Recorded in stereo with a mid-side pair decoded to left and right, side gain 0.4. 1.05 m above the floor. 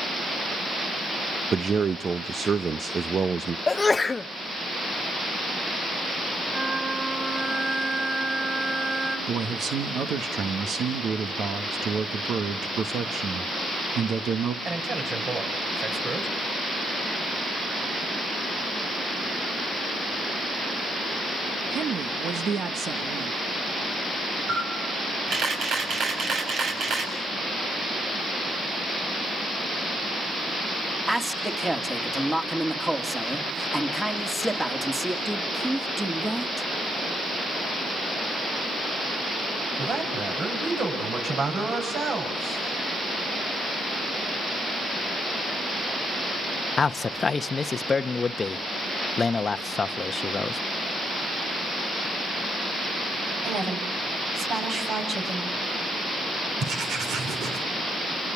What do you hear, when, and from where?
1.5 s a man speaking: 45° right, 0.7 m
3.7 s a sneeze: 30° left, 0.6 m
6.5 s a flute: 45° right, 4.5 m
9.3 s a man speaking: 70° right, 1.4 m
14.7 s a man speaking: 50° right, 5.5 m
21.7 s a woman speaking: 60° right, 1.1 m
24.5 s a camera shutter: 70° right, 7.5 m
31.1 s a man speaking: 15° right, 2.5 m
35.2 s a woman speaking: 20° right, 2.5 m
39.8 s a man speaking: 55° right, 6.5 m
46.8 s a man speaking: 35° left, 0.9 m
53.4 s a woman speaking: 60° right, 8 m
56.6 s writing: 65° right, 3 m